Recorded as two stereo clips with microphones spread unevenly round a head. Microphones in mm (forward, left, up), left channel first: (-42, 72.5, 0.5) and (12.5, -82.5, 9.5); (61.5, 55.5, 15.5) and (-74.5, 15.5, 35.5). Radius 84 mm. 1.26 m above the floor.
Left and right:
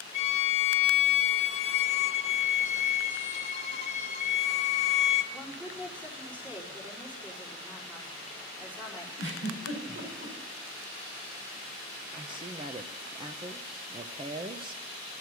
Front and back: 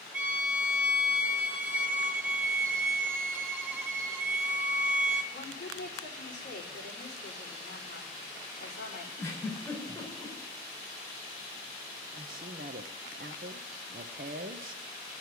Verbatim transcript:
One could make such a mistake, but in this case it was not mine. I saw that. I've seen that at apples, at pears,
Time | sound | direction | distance
0.1 | a violin | 140° left | 1.1 m
5.3 | a woman speaking | 5° left | 4 m
9.2 | a giggle | 60° right | 4 m
12.1 | a man speaking | 130° right | 0.7 m